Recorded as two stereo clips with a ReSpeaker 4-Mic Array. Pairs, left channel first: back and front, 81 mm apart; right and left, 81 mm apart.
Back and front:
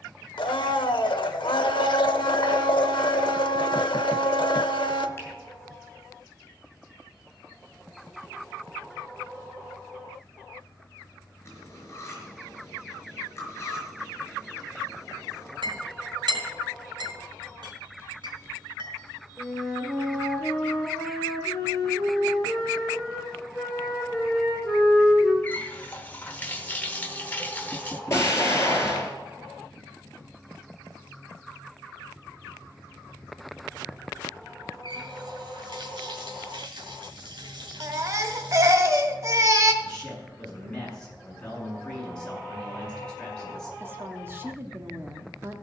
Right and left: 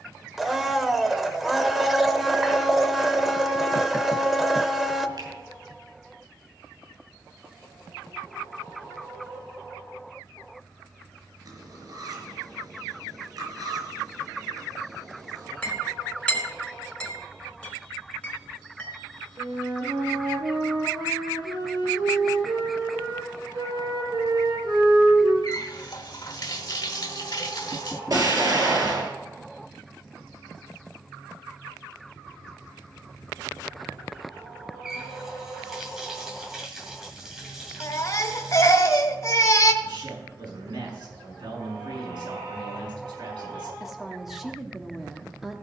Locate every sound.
0.4 s a blender: 175° left, 0.7 m
5.2 s a finger snap: 115° left, 6.5 m
11.4 s cutlery clinking: 120° left, 5 m
15.6 s a clink: 15° right, 4 m
19.4 s a flute: 90° left, 3.5 m
25.4 s a running tap: 115° right, 1.0 m
28.1 s an explosion: 125° left, 2.5 m
34.8 s a running tap: 5° left, 2 m
37.8 s a baby crying: 45° right, 1.0 m
39.8 s a man speaking: 100° left, 6.5 m
43.8 s a woman speaking: 5° left, 0.9 m